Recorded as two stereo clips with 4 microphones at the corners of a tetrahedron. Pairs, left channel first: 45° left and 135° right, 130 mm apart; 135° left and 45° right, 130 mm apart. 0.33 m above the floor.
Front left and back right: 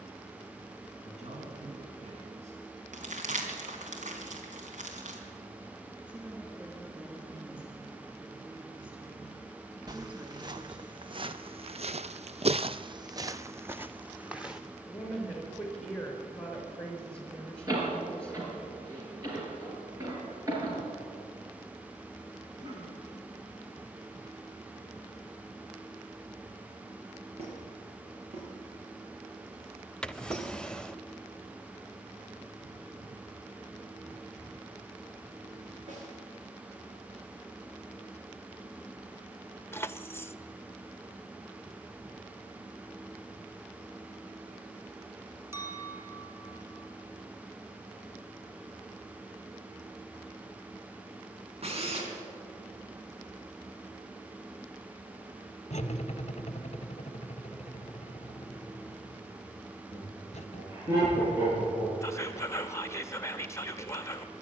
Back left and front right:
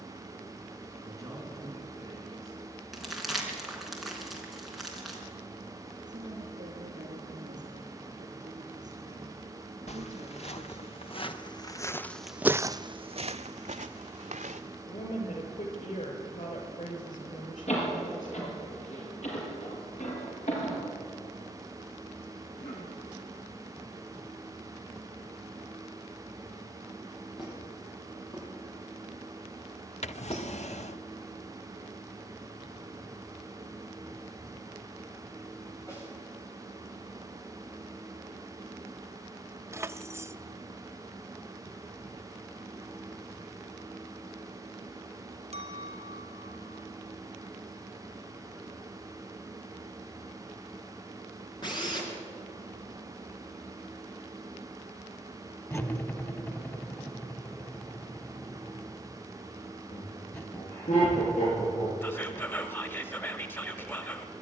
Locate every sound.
1.1 s a man speaking: 110° right, 4 m
2.9 s crumpling: 135° right, 3.5 m
6.1 s a woman speaking: 55° right, 6 m
9.9 s footsteps: 165° left, 1.6 m; by 14.6 s 50° right, 1.4 m
14.9 s a woman speaking: 130° left, 6 m
17.7 s a door slam: 165° left, 6 m
22.6 s a cough: 170° left, 4 m
27.4 s a squeak: 175° right, 7.5 m
30.0 s a drawer: 130° left, 0.5 m
35.9 s a snare drum: 160° right, 9.5 m
39.7 s keys jangling: 10° right, 0.6 m
45.5 s a clink: 65° right, 1.9 m
51.6 s a drill: 175° right, 4 m
55.7 s cutlery clinking: 65° left, 1.1 m
59.9 s laughter: 155° left, 10 m
62.0 s whispering: 85° left, 1.2 m